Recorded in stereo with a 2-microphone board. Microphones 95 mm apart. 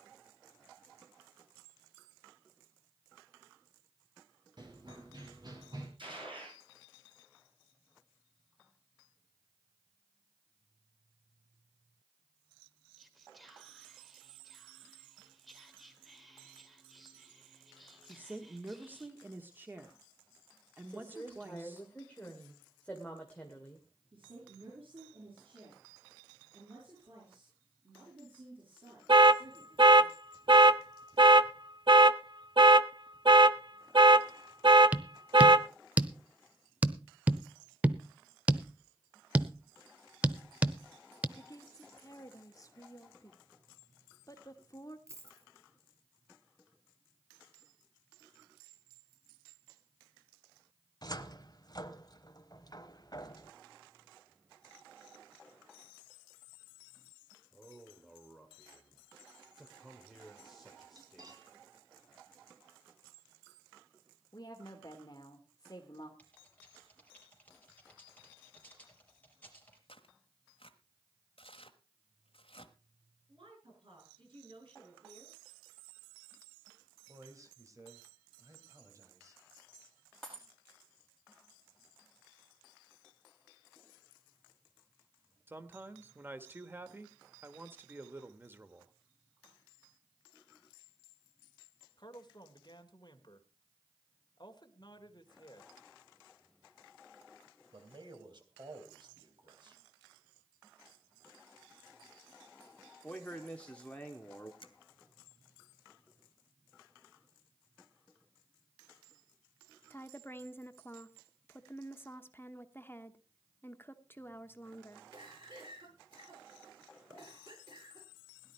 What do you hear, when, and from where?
4.6 s running footsteps: 50° right (ahead or behind), 5 m; by 5.9 s 45° right (ahead or behind), 4 m
6.0 s a gunshot: 60° right (ahead or behind), 9.5 m
13.0 s whispering: centre (ahead or behind), 2 m
18.1 s a woman speaking: 20° right (ahead or behind), 1.3 m
20.9 s a woman speaking: 15° left (ahead or behind), 1.9 m
24.1 s a woman speaking: 65° right (ahead or behind), 6 m
29.1 s an alarm: 55° right (ahead or behind), 0.8 m
34.9 s tapping: 15° right (ahead or behind), 0.7 m
41.4 s a woman speaking: 40° left (ahead or behind), 1.3 m
45.1 s a dropped coin: 35° right (ahead or behind), 3 m
51.0 s a cupboard door: 45° left (ahead or behind), 1.0 m
57.5 s a man speaking: centre (ahead or behind), 2.0 m
61.0 s cutlery clinking: 45° right (ahead or behind), 2.5 m
64.3 s a woman speaking: 40° left (ahead or behind), 1.8 m
66.2 s typing on a keyboard: 15° left (ahead or behind), 4 m
69.9 s tearing paper: 75° left (ahead or behind), 1.2 m
73.3 s a woman speaking: 65° right (ahead or behind), 8 m
77.1 s a man speaking: 35° right (ahead or behind), 3 m
80.2 s breaking glass: 5° left (ahead or behind), 5 m
85.5 s a man speaking: 20° right (ahead or behind), 1.3 m
92.0 s a man speaking: 50° left (ahead or behind), 1.8 m
97.7 s a man speaking: 55° right (ahead or behind), 3 m
103.0 s a man speaking: 15° left (ahead or behind), 1.3 m
104.6 s a finger snap: 65° left (ahead or behind), 1.4 m
109.9 s a woman speaking: 25° left (ahead or behind), 1.0 m
115.1 s a cough: 60° right (ahead or behind), 8.5 m
117.1 s a pop: 60° right (ahead or behind), 8 m